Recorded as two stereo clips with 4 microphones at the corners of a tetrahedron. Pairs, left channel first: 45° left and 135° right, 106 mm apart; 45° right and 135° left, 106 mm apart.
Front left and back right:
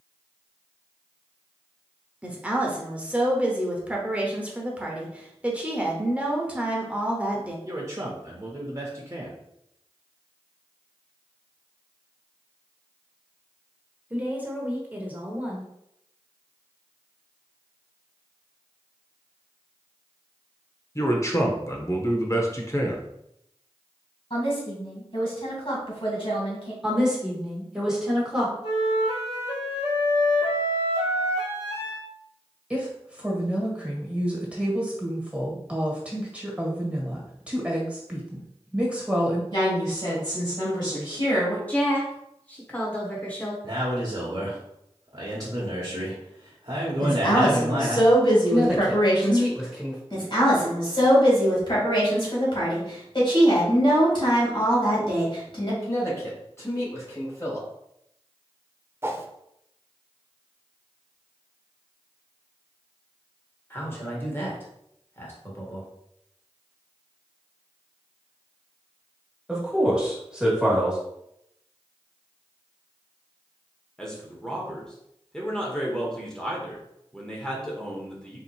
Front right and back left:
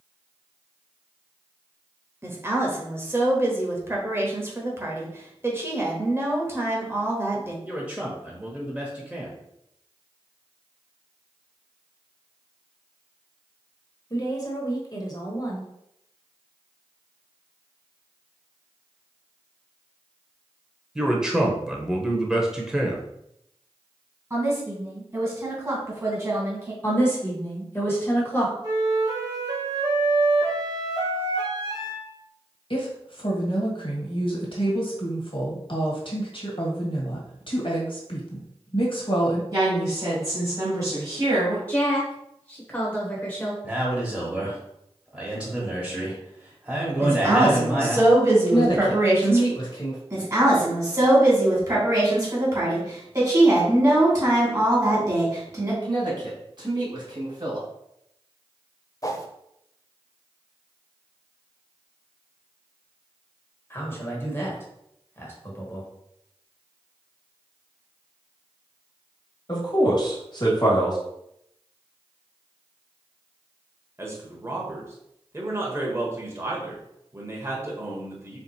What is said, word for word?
Miss Allison was so busy with preparations for the party that she had no time all that day. You're a Trump, and we'll do the best you can. Two days or a week, it is all one. You're a Trump, and we'll do the best you can. On this evening, it was ten o'clock before the gentleman came. On this evening, it was ten o'clock. If for vanilla cream, use a tablespoonful of tincture of vanilla, two eggs beaten. Mix well and... Yeah, you said since numbers are here... What... Jack, she called over her shoulder. Now it is over. I enter the nursery. I'm going Miss to Allison have my... was so busy with preparations... With King... Miss Allison was so busy with preparations for the party that she had no time all that day to... know Connecticut, to meet with King Philip. How shall I do that? Asked Bobobo. Of course, said Files. As for the robbers, they were not very well pleased either when they had to own that the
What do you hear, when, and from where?
2.2 s a woman speaking: 160° left, 1.0 m
7.7 s a man speaking: 160° right, 0.9 m
14.1 s a woman speaking: 65° right, 1.1 m
20.9 s a man speaking: 60° left, 0.8 m
24.3 s a woman speaking: 75° left, 2.5 m
26.8 s a woman speaking: 60° right, 1.4 m
28.6 s a flute: 85° left, 2 m
32.7 s a woman speaking: 60° right, 1.5 m
39.5 s a woman speaking: 80° left, 1.8 m
41.7 s a woman speaking: straight ahead, 0.9 m
43.6 s a man speaking: 150° right, 1.1 m
47.0 s a woman speaking: 75° left, 1.5 m
48.5 s a man speaking: 50° right, 1.1 m
50.1 s a woman speaking: 85° left, 2.5 m
55.8 s a man speaking: 105° left, 2.5 m
59.0 s a whoosh: 80° right, 0.5 m
63.7 s a man speaking: straight ahead, 1.5 m
69.5 s a man speaking: 55° right, 1.9 m
74.0 s a man speaking: 120° left, 1.0 m